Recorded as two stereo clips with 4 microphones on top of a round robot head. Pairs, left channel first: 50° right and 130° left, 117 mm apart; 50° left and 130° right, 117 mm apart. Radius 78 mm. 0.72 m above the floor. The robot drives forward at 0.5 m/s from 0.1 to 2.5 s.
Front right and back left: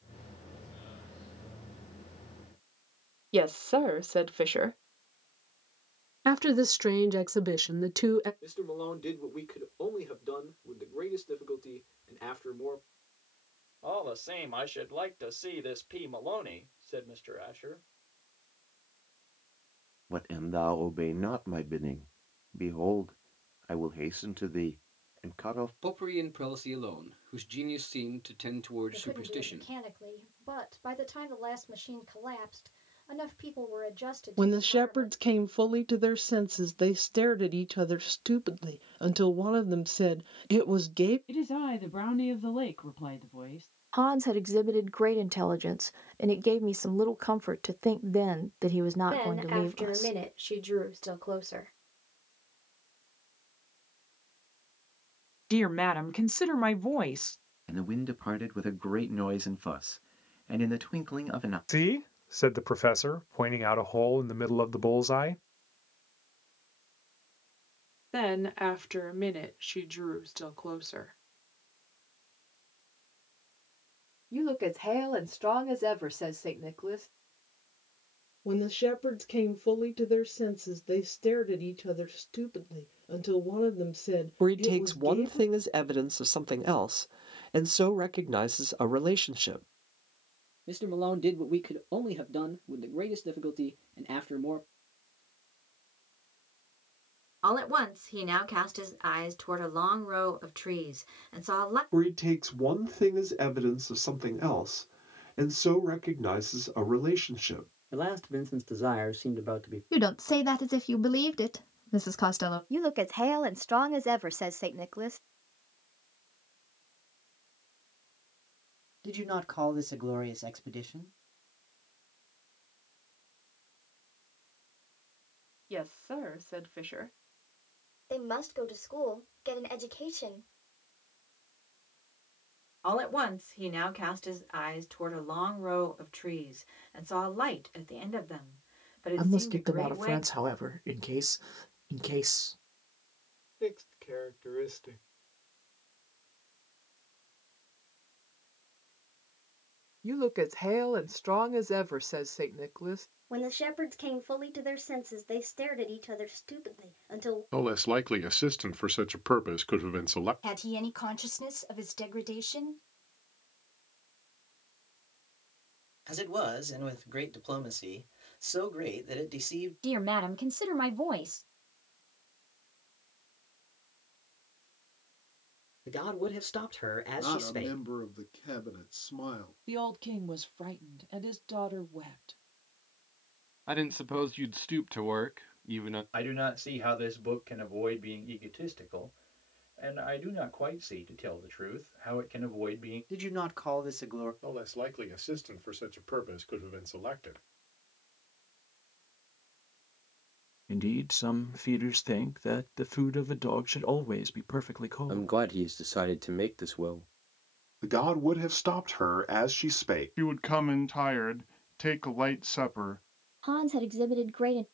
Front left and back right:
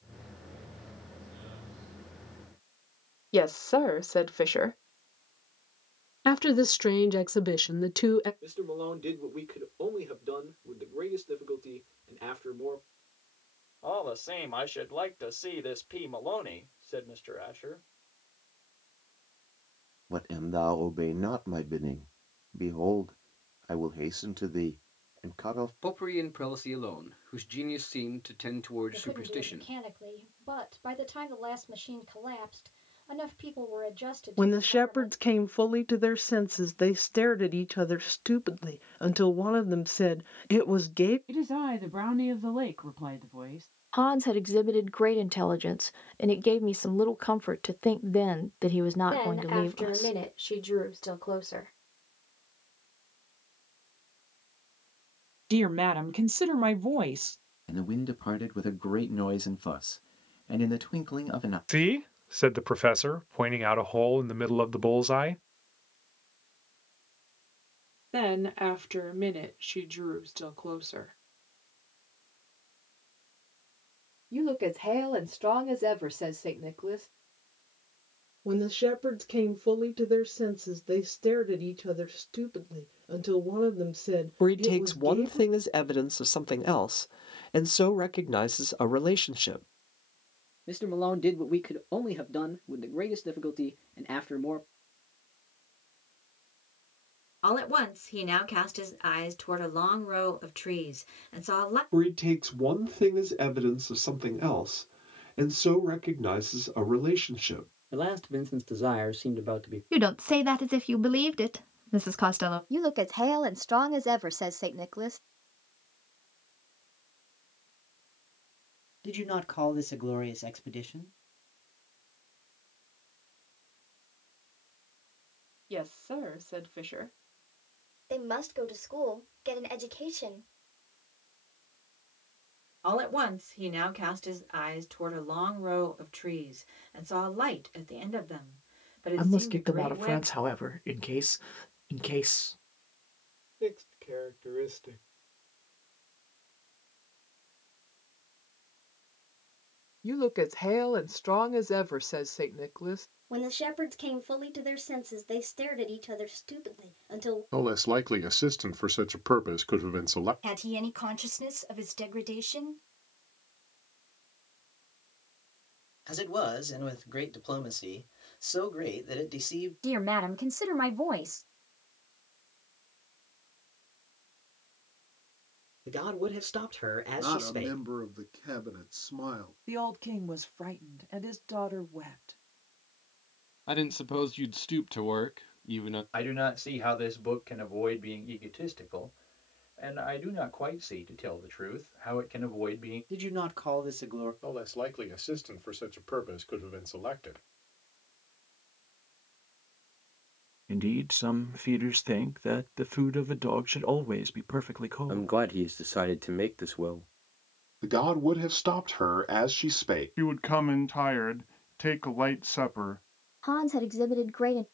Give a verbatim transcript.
"Yes, sir," said Fisher. After this strange exhibition, the two... Mister Malone did what we could only have done with the greatest difficulty, and after more... "All the same, I should like to see this P. Maloney," said Mister Asher. "But an thou obey not my bidding, behold, I will hasten to thee, and cut off..." Popery and prelacy alone, whose genius seemed to tend towards superstition. They couldn't do it mechanically, but by the time the last machine collapsed, enough people were adjusted to... When the shepherds came fully to their senses, they stared at each other stupidly until one of them said, "It was Gabe." "It is I, the brownie of the lake," replied the voice. Hans had exhibited great intelligence, and it gave me some little comfort to think then that he was not then, going to leave us. After a minute, she drew still closer. "Dear madam, consider my voice." And the wind departed with a great noise and fuss, and in the twinkling of an eye... "See?" said the professor, pointing out a hole in the middle of the bullseye. Then, after a minute, she drew still closer. "You look as hale and strong as ever," says Saint Nicholas. When the shepherds came fully to their senses, they stared at each other stupidly until one of them said... Reid takes one Gabriel? thing as evidence of something else, and so recognizes a relationship. Mister Malone did what we could only have done with the greatest difficulty, and after more... All at once, he now cast his eyes toward a long row of trees, and saw a... Reid takes one thing as evidence of something else, and so recognizes a relationship. At last, Vincent's desire seemed about to be... You don't say that as if you believed it, Missus Costello. You look as hale and strong as ever, says Saint Nicholas. Did you not call this a glorious expedition? Yes, sir, said Fisher. They must go to school, get an education. All at once, he now cast his eyes toward a long row of trees and saw a light at the end of them. But it I must get them out of way... France, however, in case, in case... Fixed characteristic. You look as hale and strong as ever, says Saint Nicholas. When the shepherds came fully to their senses, they stared at each other stupidly until... No less likely assistant for such a purpose could have been selected. Had he any consciousness of his degradation? As it was, and with great diplomacy, so great that it deceived... Dear madam, consider my voice. The god would have stopped her as Not she spake. Not a member of the cabinet smiled. The old king was frightened, and his daughter wept. I didn't suppose you'd stoop to work, even a... I do not see how this book can avoid being egotistical, and I do not quite see, to tell the truth, how it can avoid being... Did you not call this a glor... No less likely assistant for such a purpose could have been selected. Indeed, some feeders think that the food of a dog should always be perfectly cold. I'm glad he has decided to make this will. The god would have stopped her as she spake. He would come in tired, take a light supper. Hans had exhibited great...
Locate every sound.
3.3 s a woman speaking: 105° left, 1.0 m
6.2 s a woman speaking: 85° left, 0.7 m
8.4 s a man speaking: 135° right, 3 m
13.8 s a man speaking: 125° left, 2.5 m
20.1 s a man speaking: 160° right, 0.6 m
25.8 s a man speaking: 120° left, 1.6 m
28.9 s a woman speaking: 170° right, 2 m
34.4 s a woman speaking: 120° left, 0.6 m
41.3 s a woman speaking: 75° right, 0.9 m
43.9 s a woman speaking: 100° left, 0.6 m
49.1 s a woman speaking: 110° left, 1.8 m
55.5 s a woman speaking: 130° right, 0.7 m
57.7 s a man speaking: 55° left, 1.2 m
61.7 s a man speaking: 55° right, 0.5 m
68.1 s a woman speaking: 145° right, 2 m
74.3 s a woman speaking: 160° right, 2 m
78.5 s a woman speaking: 90° right, 2 m
84.4 s a man speaking: 90° left, 0.6 m
90.7 s a man speaking: 130° left, 0.9 m
97.4 s a woman speaking: 75° left, 2 m
101.9 s a man speaking: 165° right, 1.7 m
107.9 s a man speaking: 160° right, 1.9 m
109.9 s a woman speaking: 60° right, 1.1 m
112.7 s a woman speaking: 170° right, 0.7 m
119.0 s a man speaking: 75° left, 1.1 m
125.7 s a woman speaking: 155° right, 1.9 m
128.1 s a woman speaking: 125° right, 3 m
132.8 s a woman speaking: 130° right, 2.5 m
139.2 s a woman speaking: 115° left, 1.0 m
143.6 s a man speaking: 135° right, 3 m
150.0 s a woman speaking: 85° left, 0.8 m
153.3 s a woman speaking: 160° right, 2.5 m
157.5 s a man speaking: 155° right, 0.8 m
160.4 s a woman speaking: 110° right, 2 m
166.1 s a man speaking: 100° left, 2.5 m
169.8 s a woman speaking: 175° left, 1.5 m
175.9 s a man speaking: 95° right, 2.5 m
177.2 s a man speaking: 85° right, 1.6 m
179.7 s a woman speaking: 165° left, 1.3 m
183.7 s a man speaking: 55° left, 0.9 m
186.1 s a man speaking: 130° left, 2.5 m
193.1 s a man speaking: 150° right, 1.4 m
194.4 s a man speaking: 135° left, 2.5 m
200.7 s a man speaking: 80° right, 0.6 m
205.1 s a man speaking: 170° left, 0.5 m
207.8 s a man speaking: 170° right, 1.3 m
210.2 s a man speaking: 10° left, 0.9 m
213.4 s a woman speaking: 110° left, 0.7 m